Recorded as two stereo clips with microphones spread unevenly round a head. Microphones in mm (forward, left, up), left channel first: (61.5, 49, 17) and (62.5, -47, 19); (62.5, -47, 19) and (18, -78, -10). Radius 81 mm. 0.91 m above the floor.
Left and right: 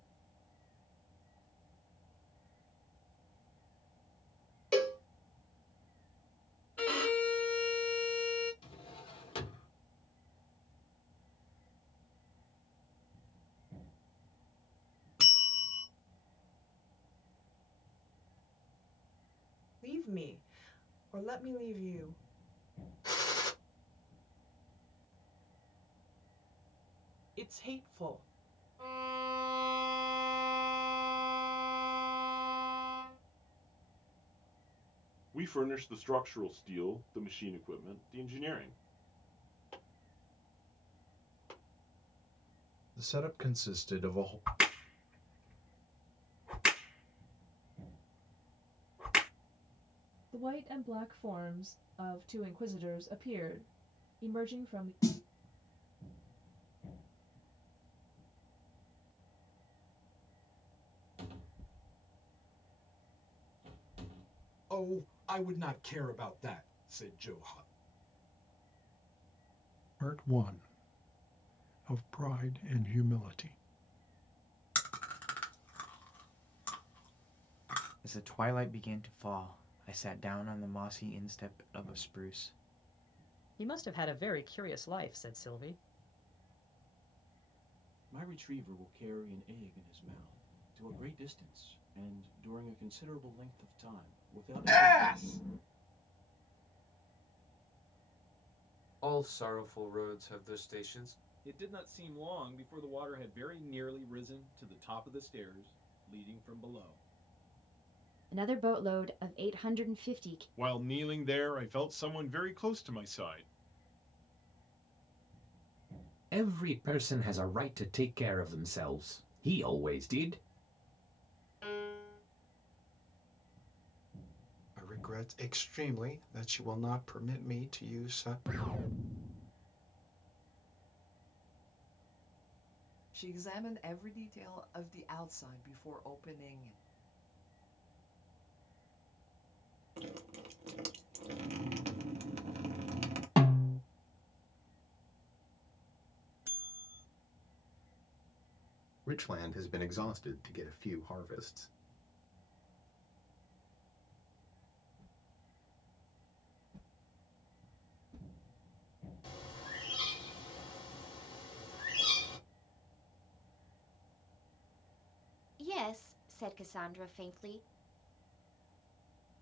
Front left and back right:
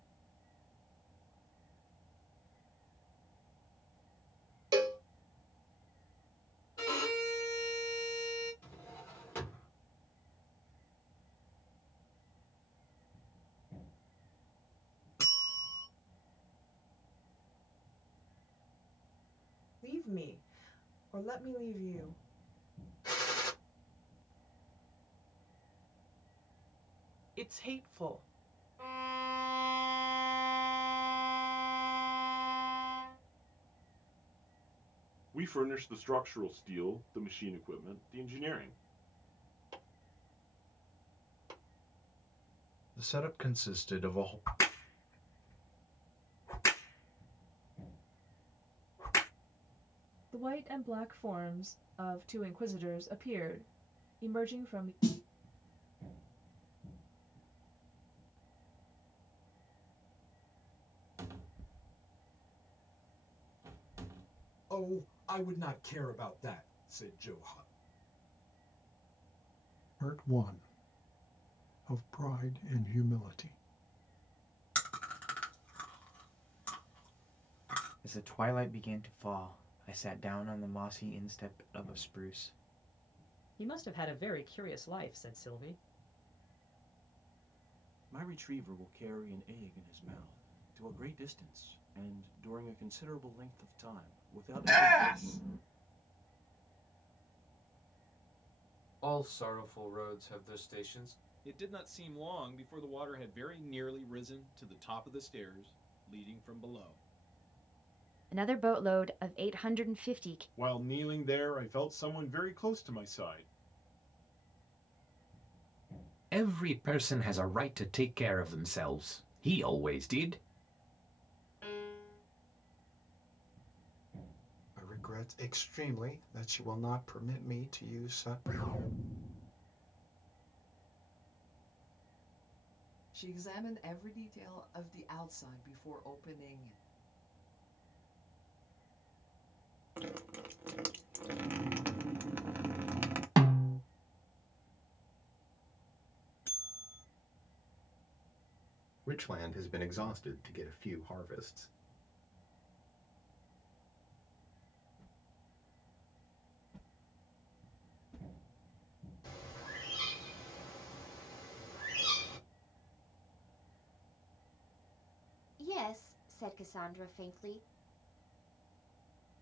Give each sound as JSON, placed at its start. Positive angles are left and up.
{"t": 4.7, "sound": "a cowbell", "azimuth_deg": 175, "distance_m": 0.6}
{"t": 6.8, "sound": "a violin", "azimuth_deg": 20, "distance_m": 1.5}
{"t": 8.6, "sound": "a drawer", "azimuth_deg": 70, "distance_m": 0.8}
{"t": 15.2, "sound": "a bell", "azimuth_deg": -5, "distance_m": 1.5}
{"t": 19.8, "sound": "a woman speaking", "azimuth_deg": 5, "distance_m": 1.5}
{"t": 23.0, "sound": "a gunshot", "azimuth_deg": 50, "distance_m": 1.2}
{"t": 27.4, "sound": "a woman speaking", "azimuth_deg": -100, "distance_m": 1.2}
{"t": 28.8, "sound": "a violin", "azimuth_deg": -75, "distance_m": 1.0}
{"t": 35.3, "sound": "a man speaking", "azimuth_deg": -175, "distance_m": 0.7}
{"t": 39.7, "sound": "chopping", "azimuth_deg": 175, "distance_m": 0.9}
{"t": 43.0, "sound": "a man speaking", "azimuth_deg": -45, "distance_m": 1.0}
{"t": 44.5, "sound": "a crack", "azimuth_deg": -5, "distance_m": 1.6}
{"t": 50.3, "sound": "a woman speaking", "azimuth_deg": -135, "distance_m": 0.6}
{"t": 55.0, "sound": "a snare drum", "azimuth_deg": 40, "distance_m": 1.0}
{"t": 61.2, "sound": "a cupboard door", "azimuth_deg": -125, "distance_m": 0.7}
{"t": 64.7, "sound": "a man speaking", "azimuth_deg": 10, "distance_m": 1.5}
{"t": 70.0, "sound": "a man speaking", "azimuth_deg": 15, "distance_m": 0.5}
{"t": 74.8, "sound": "chewing", "azimuth_deg": 140, "distance_m": 0.8}
{"t": 78.0, "sound": "a man speaking", "azimuth_deg": 145, "distance_m": 0.6}
{"t": 83.6, "sound": "a man speaking", "azimuth_deg": 50, "distance_m": 0.6}
{"t": 88.1, "sound": "a man speaking", "azimuth_deg": -130, "distance_m": 0.8}
{"t": 94.5, "sound": "a shout", "azimuth_deg": 165, "distance_m": 1.2}
{"t": 99.0, "sound": "a man speaking", "azimuth_deg": 45, "distance_m": 1.4}
{"t": 101.5, "sound": "a man speaking", "azimuth_deg": -140, "distance_m": 0.7}
{"t": 108.3, "sound": "a woman speaking", "azimuth_deg": -115, "distance_m": 0.5}
{"t": 110.6, "sound": "a man speaking", "azimuth_deg": 0, "distance_m": 0.9}
{"t": 116.3, "sound": "a man speaking", "azimuth_deg": -130, "distance_m": 0.5}
{"t": 121.6, "sound": "a piano", "azimuth_deg": 10, "distance_m": 1.4}
{"t": 124.8, "sound": "a man speaking", "azimuth_deg": 5, "distance_m": 1.3}
{"t": 128.5, "sound": "an explosion", "azimuth_deg": -10, "distance_m": 0.7}
{"t": 133.1, "sound": "a woman speaking", "azimuth_deg": 45, "distance_m": 1.0}
{"t": 140.0, "sound": "dripping", "azimuth_deg": -85, "distance_m": 0.6}
{"t": 143.4, "sound": "a snare drum", "azimuth_deg": -155, "distance_m": 0.7}
{"t": 146.4, "sound": "a bell", "azimuth_deg": -25, "distance_m": 1.1}
{"t": 149.1, "sound": "a man speaking", "azimuth_deg": 110, "distance_m": 0.9}
{"t": 155.0, "sound": "a whoosh", "azimuth_deg": -45, "distance_m": 0.8}
{"t": 159.2, "sound": "a bird", "azimuth_deg": 65, "distance_m": 1.1}
{"t": 165.6, "sound": "a woman speaking", "azimuth_deg": 5, "distance_m": 1.1}